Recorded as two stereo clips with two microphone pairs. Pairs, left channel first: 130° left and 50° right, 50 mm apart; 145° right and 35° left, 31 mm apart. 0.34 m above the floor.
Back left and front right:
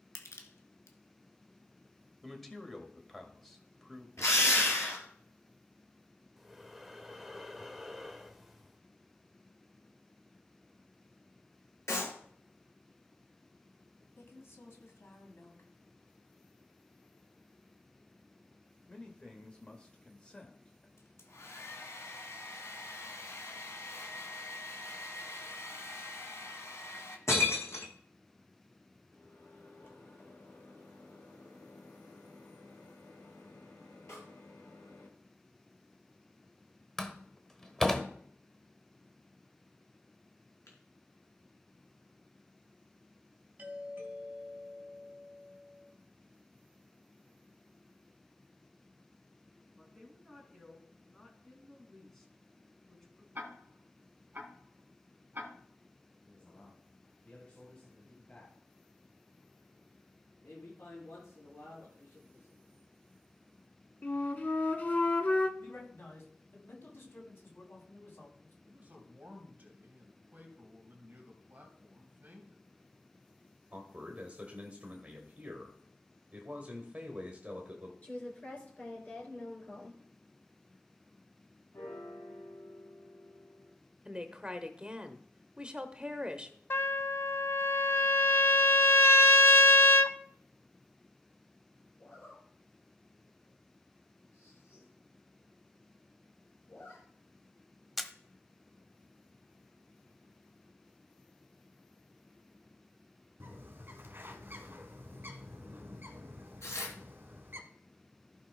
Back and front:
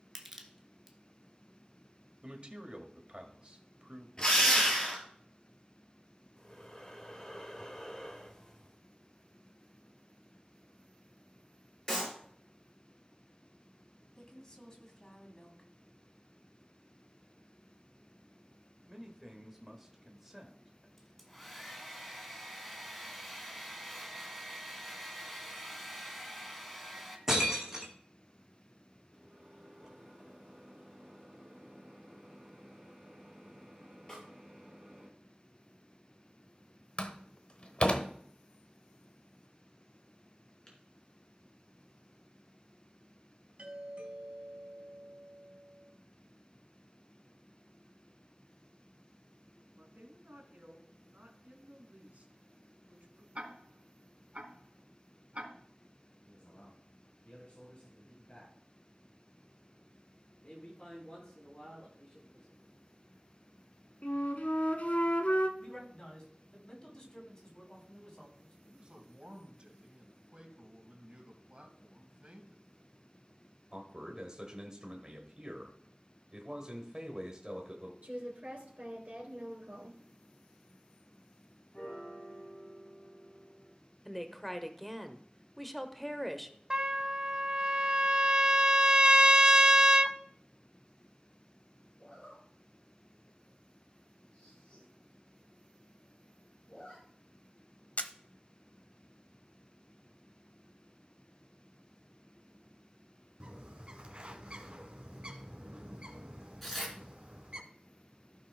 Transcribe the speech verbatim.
The material of the palace proved thicken the sauce with flour and milk. Many things must consent. Not ill, not in the least, which he is alone. The other soldiers have been beaten back. May we find once in a while a patient visit. We recognize that mental disturbances were often the result of this. It was a worm ticking, and the Quaker woman near the platform fainted. Awkward as such an instrument may appear, it was in Feiwei's delicate little... She was oppressed by a dead melancholy. And they cried again, "We shall perish."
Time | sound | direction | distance
0.1 | crushing | 120° left | 1.4 m
2.2 | a man speaking | 50° left | 1.6 m
4.2 | a drill | 150° left | 3.5 m
6.4 | breathing | 145° right | 1.1 m
11.9 | a clap | 145° left | 5.5 m
14.2 | a woman speaking | 150° left | 2 m
18.9 | a man speaking | 105° left | 1.2 m
21.0 | a hair dryer | 125° left | 1.5 m
27.3 | breaking glass | 110° left | 1.9 m
29.1 | a microwave | 105° left | 2.5 m
34.1 | a snare drum | 145° left | 6 m
37.0 | a door slam | 155° right | 1.0 m
40.7 | tapping | 145° left | 4 m
43.6 | a doorbell | 5° left | 3.5 m
49.8 | a woman speaking | 50° left | 2.5 m
53.4 | ticking | straight ahead | 2 m
56.3 | a man speaking | 175° right | 2.5 m
60.4 | a man speaking | 150° left | 6.5 m
64.0 | a flute | 175° right | 1.1 m
65.6 | a man speaking | 155° left | 3.5 m
68.7 | a man speaking | straight ahead | 2.5 m
73.7 | a man speaking | 5° right | 1.5 m
78.0 | a woman speaking | 75° left | 4.5 m
81.7 | a piano | 150° left | 4.5 m
84.0 | a woman speaking | 55° right | 0.8 m
86.7 | a trumpet | 95° left | 0.5 m
92.0 | a zipper | 165° left | 5 m
98.0 | a camera shutter | 140° right | 0.7 m
103.4 | a bird | 5° right | 1.6 m
106.6 | tearing paper | 135° left | 2.5 m